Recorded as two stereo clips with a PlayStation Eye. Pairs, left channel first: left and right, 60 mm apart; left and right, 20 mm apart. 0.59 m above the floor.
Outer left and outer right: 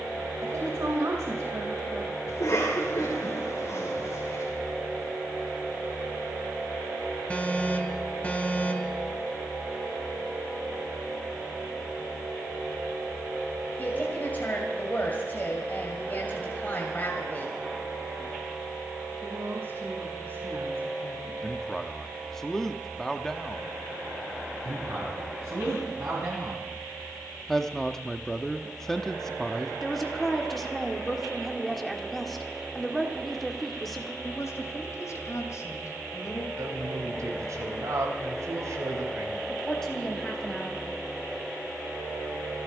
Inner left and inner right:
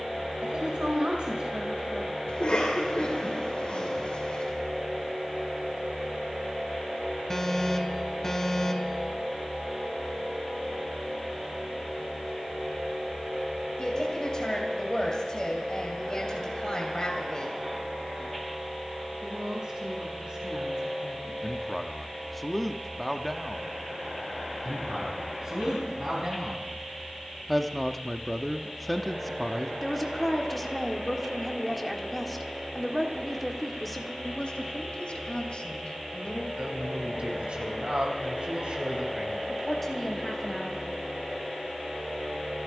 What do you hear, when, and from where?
0.4 s a woman speaking: 60° right (ahead or behind), 2 m
2.3 s a cough: 65° left (ahead or behind), 2.5 m
7.3 s an alarm: 25° left (ahead or behind), 1.4 m
13.8 s a woman speaking: 30° left (ahead or behind), 2.5 m
19.2 s a woman speaking: 40° right (ahead or behind), 6.5 m
21.4 s a man speaking: 10° left (ahead or behind), 1.0 m
24.6 s a man speaking: 45° right (ahead or behind), 5.5 m
27.5 s a woman speaking: 10° left (ahead or behind), 0.8 m
29.8 s a woman speaking: centre (ahead or behind), 1.7 m
34.2 s a woman speaking: 55° left (ahead or behind), 2.5 m
36.6 s a man speaking: 65° right (ahead or behind), 4 m
39.5 s a woman speaking: 10° left (ahead or behind), 3.5 m